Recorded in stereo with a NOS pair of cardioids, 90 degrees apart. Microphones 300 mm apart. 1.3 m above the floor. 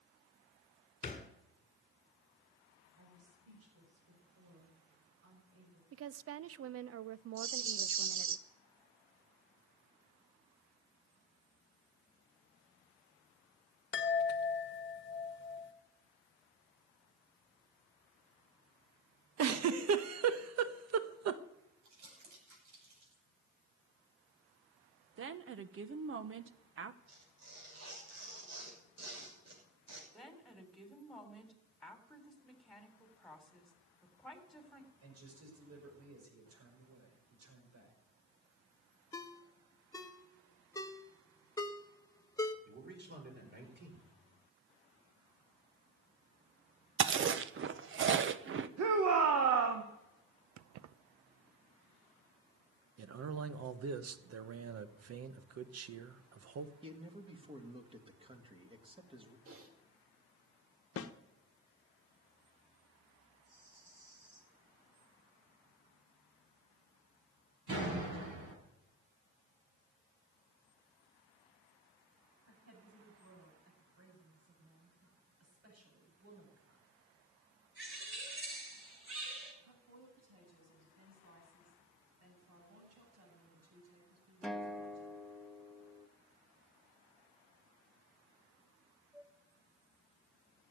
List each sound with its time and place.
1.0 s a thud: 25° left, 2 m
3.0 s a woman speaking: 55° right, 6 m
5.9 s a woman speaking: 50° right, 0.5 m
7.4 s a rattle: 45° right, 0.9 m
13.9 s a chime: 40° left, 1.3 m
19.4 s a giggle: 55° right, 1.1 m
21.9 s crumpling: 70° right, 8 m
25.2 s a woman speaking: 45° right, 1.1 m
27.1 s tearing paper: 60° right, 7 m
30.1 s a woman speaking: straight ahead, 3.5 m
35.0 s a man speaking: 60° right, 6 m
39.1 s a ringtone: 10° left, 1.3 m
42.6 s a man speaking: 35° right, 5.5 m
47.0 s chewing: 45° right, 0.8 m
48.8 s a shout: 70° right, 1.6 m
50.6 s keys jangling: 70° right, 0.7 m
53.0 s a man speaking: 55° right, 1.2 m
56.8 s a man speaking: 20° right, 2 m
59.5 s typing on a keyboard: 50° right, 2.5 m
61.0 s a snare drum: 50° left, 1.1 m
63.5 s a rattle: 35° right, 6 m
67.7 s a door slam: 50° right, 7.5 m
72.5 s a woman speaking: 55° right, 8 m
77.8 s a bird: 45° right, 8.5 m
79.6 s a woman speaking: 55° right, 8.5 m
84.4 s a guitar: straight ahead, 1.1 m
89.1 s a flute: 15° right, 6.5 m